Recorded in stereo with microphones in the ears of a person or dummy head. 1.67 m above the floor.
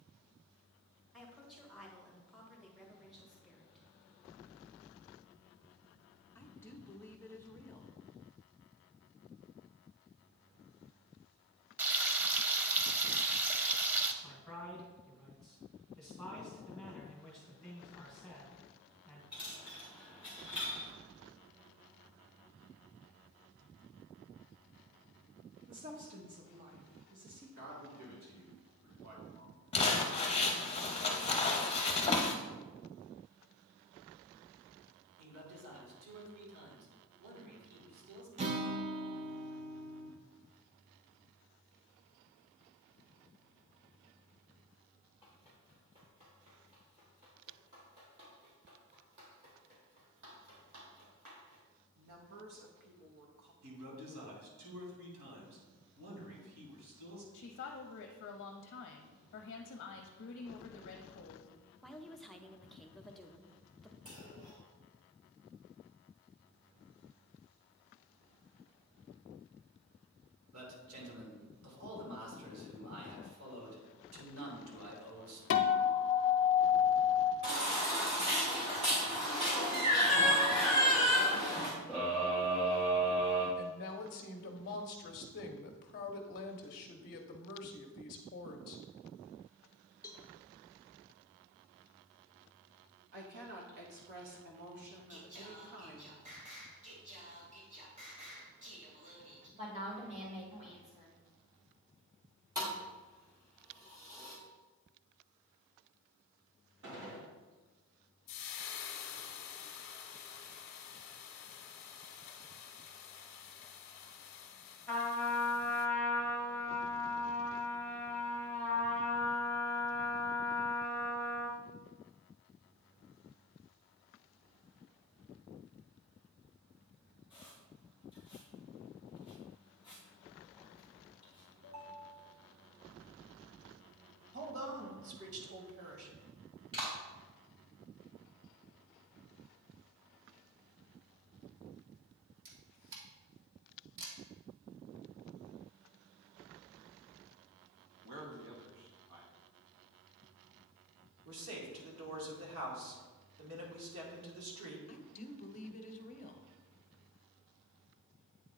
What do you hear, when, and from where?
1.1 s a woman speaking: 5° right (ahead or behind), 1.5 m
6.3 s a woman speaking: 10° left (ahead or behind), 0.5 m
11.8 s frying: 10° right (ahead or behind), 0.7 m
14.2 s a man speaking: centre (ahead or behind), 1.8 m
19.3 s a dropped coin: 10° right (ahead or behind), 2 m
25.7 s a woman speaking: 40° right (ahead or behind), 1.2 m
27.6 s a man speaking: 50° right (ahead or behind), 3 m
29.7 s crumpling: 30° left (ahead or behind), 0.7 m
35.2 s a man speaking: 80° right, 3 m
38.4 s a guitar: 35° right (ahead or behind), 0.7 m
45.2 s running footsteps: 10° right (ahead or behind), 2.5 m; by 51.6 s 65° right (ahead or behind), 5 m
52.0 s a woman speaking: 55° right (ahead or behind), 0.7 m
53.6 s a man speaking: 75° right (ahead or behind), 3 m
57.3 s a woman speaking: 55° left (ahead or behind), 0.6 m
61.8 s a woman speaking: centre (ahead or behind), 0.5 m
64.0 s a clunk: 35° right (ahead or behind), 3 m
70.5 s a man speaking: 90° right, 3 m
75.5 s a guitar: 60° left (ahead or behind), 0.6 m
77.4 s a baby crying: 35° right (ahead or behind), 2.5 m
81.9 s a scream: 5° right (ahead or behind), 1.7 m
83.6 s a woman speaking: 50° left (ahead or behind), 0.7 m
90.0 s a cowbell: 15° left (ahead or behind), 0.6 m
93.1 s a woman speaking: 55° right (ahead or behind), 1.6 m
95.1 s singing: 40° right (ahead or behind), 1.4 m
99.6 s a woman speaking: 35° right (ahead or behind), 2 m
102.5 s a thud: 25° right (ahead or behind), 1.8 m
106.8 s a gunshot: 60° right (ahead or behind), 3 m
108.3 s frying: 55° left (ahead or behind), 0.8 m
114.9 s a trumpet: 10° left (ahead or behind), 1.2 m
127.3 s a squeak: 10° right (ahead or behind), 2.5 m
131.6 s a ringtone: 55° right (ahead or behind), 1.2 m
134.3 s a woman speaking: 65° right (ahead or behind), 1.8 m
136.7 s a clap: 30° right (ahead or behind), 2.5 m
142.4 s a camera shutter: 60° right (ahead or behind), 1.2 m
148.0 s a man speaking: 60° right (ahead or behind), 1.2 m
151.2 s a man speaking: 75° right (ahead or behind), 2 m
154.9 s a woman speaking: 40° left (ahead or behind), 0.7 m